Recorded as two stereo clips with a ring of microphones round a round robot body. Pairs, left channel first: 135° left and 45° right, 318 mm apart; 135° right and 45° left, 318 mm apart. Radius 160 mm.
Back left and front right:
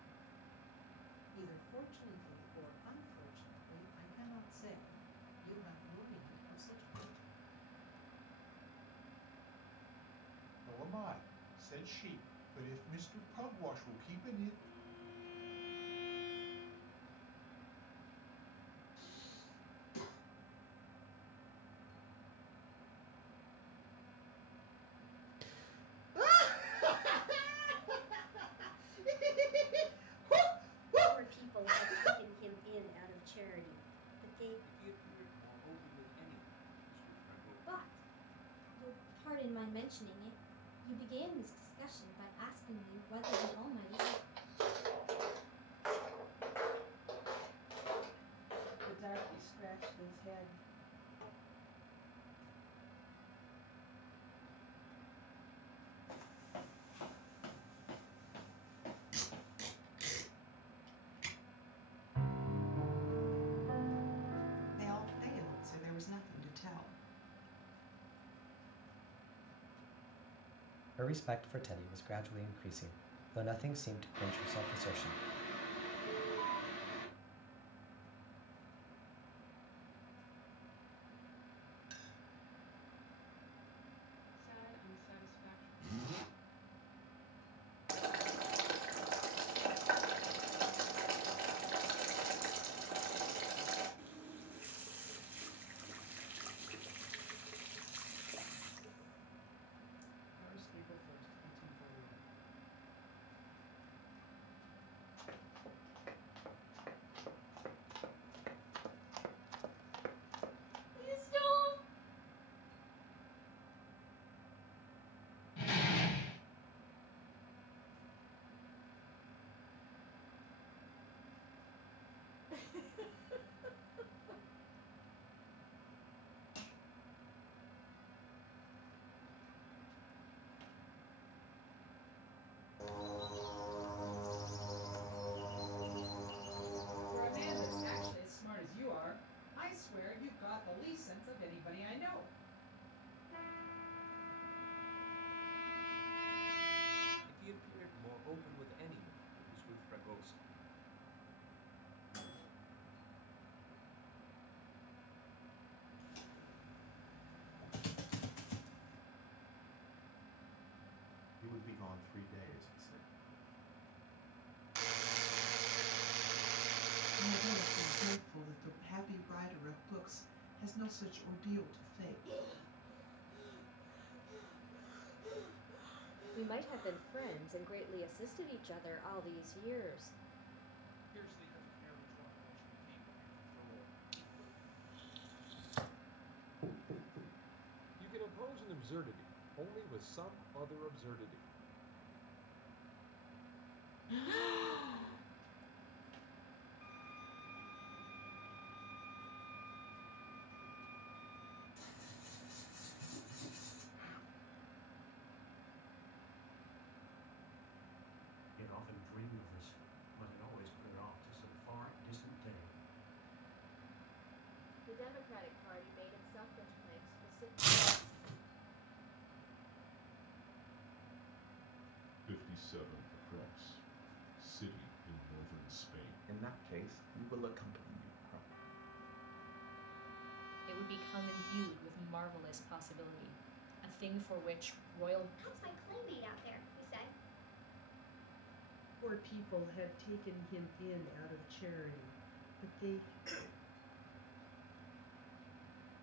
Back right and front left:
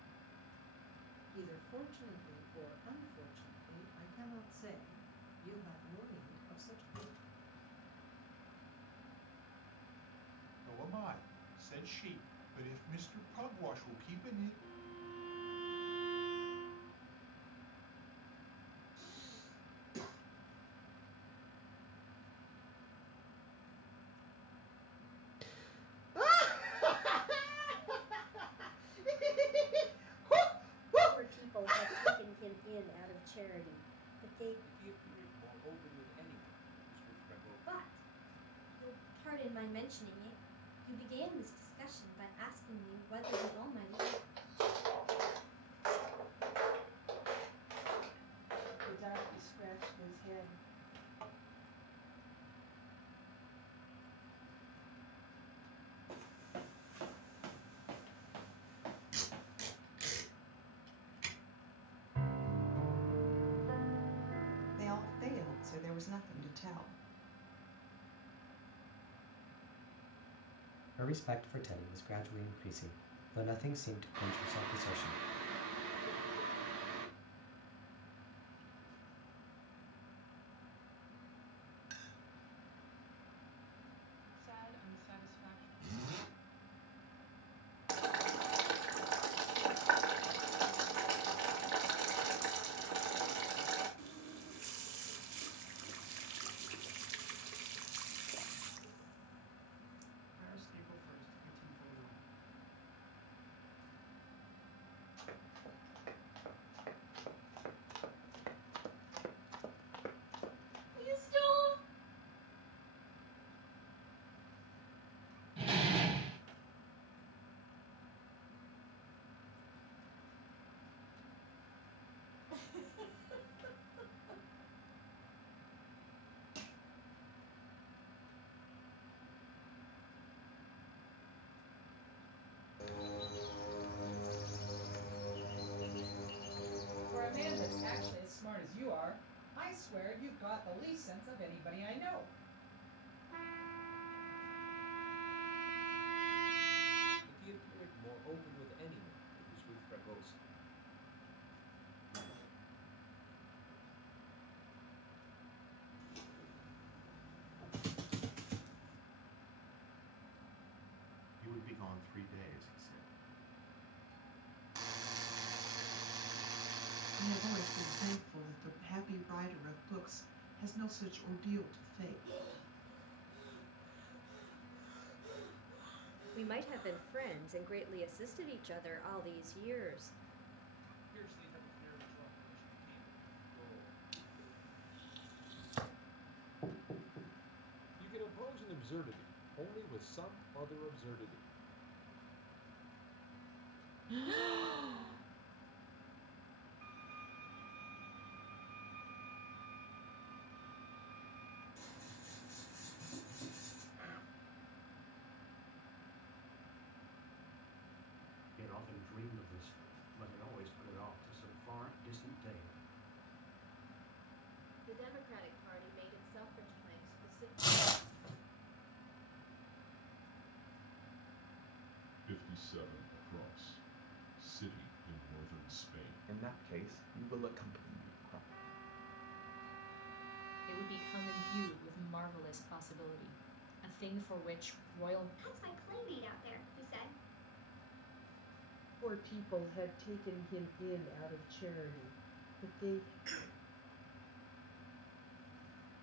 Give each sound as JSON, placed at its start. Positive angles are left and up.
{"t": 1.3, "sound": "a woman speaking", "azimuth_deg": 100, "distance_m": 4.5}
{"t": 6.9, "sound": "a crack", "azimuth_deg": 175, "distance_m": 1.9}
{"t": 10.7, "sound": "a man speaking", "azimuth_deg": 30, "distance_m": 2.5}
{"t": 14.6, "sound": "a violin", "azimuth_deg": 110, "distance_m": 3.5}
{"t": 19.0, "sound": "breathing", "azimuth_deg": 125, "distance_m": 3.5}
{"t": 25.4, "sound": "laughter", "azimuth_deg": -50, "distance_m": 0.8}
{"t": 31.1, "sound": "a woman speaking", "azimuth_deg": -30, "distance_m": 1.7}
{"t": 34.6, "sound": "a man speaking", "azimuth_deg": 110, "distance_m": 1.9}
{"t": 37.7, "sound": "a woman speaking", "azimuth_deg": 55, "distance_m": 5.5}
{"t": 43.2, "sound": "footsteps", "azimuth_deg": -60, "distance_m": 0.8}
{"t": 48.9, "sound": "a woman speaking", "azimuth_deg": 50, "distance_m": 2.5}
{"t": 51.2, "sound": "tapping", "azimuth_deg": 75, "distance_m": 0.7}
{"t": 56.1, "sound": "footsteps", "azimuth_deg": 120, "distance_m": 1.4}
{"t": 59.1, "sound": "tape being pulled", "azimuth_deg": 20, "distance_m": 4.5}
{"t": 62.1, "sound": "a piano", "azimuth_deg": 0, "distance_m": 2.5}
{"t": 64.8, "sound": "a woman speaking", "azimuth_deg": 125, "distance_m": 3.0}
{"t": 71.0, "sound": "a man speaking", "azimuth_deg": -135, "distance_m": 1.5}
{"t": 74.1, "sound": "boiling", "azimuth_deg": 70, "distance_m": 3.5}
{"t": 76.1, "sound": "an alarm", "azimuth_deg": 95, "distance_m": 5.0}
{"t": 81.9, "sound": "a clink", "azimuth_deg": 30, "distance_m": 1.6}
{"t": 84.2, "sound": "a woman speaking", "azimuth_deg": 80, "distance_m": 2.0}
{"t": 85.8, "sound": "a zipper", "azimuth_deg": 25, "distance_m": 5.0}
{"t": 87.9, "sound": "boiling", "azimuth_deg": 15, "distance_m": 2.5}
{"t": 94.0, "sound": "a running tap", "azimuth_deg": 40, "distance_m": 1.0}
{"t": 100.4, "sound": "a man speaking", "azimuth_deg": 60, "distance_m": 4.5}
{"t": 105.2, "sound": "running footsteps", "azimuth_deg": 50, "distance_m": 4.5}
{"t": 111.0, "sound": "crying", "azimuth_deg": 50, "distance_m": 4.0}
{"t": 115.6, "sound": "a door slam", "azimuth_deg": 115, "distance_m": 2.0}
{"t": 122.5, "sound": "a giggle", "azimuth_deg": 40, "distance_m": 5.0}
{"t": 126.5, "sound": "crushing", "azimuth_deg": 110, "distance_m": 4.0}
{"t": 132.8, "sound": "a bird", "azimuth_deg": -155, "distance_m": 0.7}
{"t": 137.1, "sound": "a woman speaking", "azimuth_deg": 95, "distance_m": 2.0}
{"t": 143.3, "sound": "a trumpet", "azimuth_deg": 70, "distance_m": 2.5}
{"t": 147.3, "sound": "a man speaking", "azimuth_deg": -70, "distance_m": 1.5}
{"t": 152.1, "sound": "a microwave", "azimuth_deg": 80, "distance_m": 3.5}
{"t": 156.0, "sound": "footsteps", "azimuth_deg": 155, "distance_m": 2.5}
{"t": 161.4, "sound": "a man speaking", "azimuth_deg": 55, "distance_m": 3.0}
{"t": 164.8, "sound": "a buzzer", "azimuth_deg": -35, "distance_m": 0.5}
{"t": 167.2, "sound": "a woman speaking", "azimuth_deg": 85, "distance_m": 5.0}
{"t": 172.2, "sound": "breathing", "azimuth_deg": 45, "distance_m": 3.0}
{"t": 176.3, "sound": "a woman speaking", "azimuth_deg": 70, "distance_m": 1.1}
{"t": 181.1, "sound": "a man speaking", "azimuth_deg": 45, "distance_m": 5.5}
{"t": 184.1, "sound": "crushing", "azimuth_deg": -20, "distance_m": 1.6}
{"t": 186.6, "sound": "knocking", "azimuth_deg": -55, "distance_m": 1.4}
{"t": 188.0, "sound": "a man speaking", "azimuth_deg": -95, "distance_m": 0.8}
{"t": 194.1, "sound": "a gasp", "azimuth_deg": 120, "distance_m": 0.7}
{"t": 196.8, "sound": "a violin", "azimuth_deg": 85, "distance_m": 6.0}
{"t": 201.8, "sound": "scissors", "azimuth_deg": 145, "distance_m": 3.0}
{"t": 203.9, "sound": "whispering", "azimuth_deg": 125, "distance_m": 1.3}
{"t": 208.6, "sound": "a man speaking", "azimuth_deg": 130, "distance_m": 4.0}
{"t": 214.9, "sound": "a woman speaking", "azimuth_deg": 55, "distance_m": 1.5}
{"t": 217.6, "sound": "tearing paper", "azimuth_deg": -60, "distance_m": 1.3}
{"t": 222.3, "sound": "a man speaking", "azimuth_deg": 35, "distance_m": 5.0}
{"t": 226.3, "sound": "a man speaking", "azimuth_deg": -5, "distance_m": 1.6}
{"t": 228.5, "sound": "a trumpet", "azimuth_deg": 75, "distance_m": 5.0}
{"t": 230.7, "sound": "a woman speaking", "azimuth_deg": -85, "distance_m": 1.6}
{"t": 235.4, "sound": "a woman speaking", "azimuth_deg": -175, "distance_m": 2.0}
{"t": 239.0, "sound": "a woman speaking", "azimuth_deg": 155, "distance_m": 1.2}
{"t": 243.2, "sound": "a cough", "azimuth_deg": 55, "distance_m": 4.5}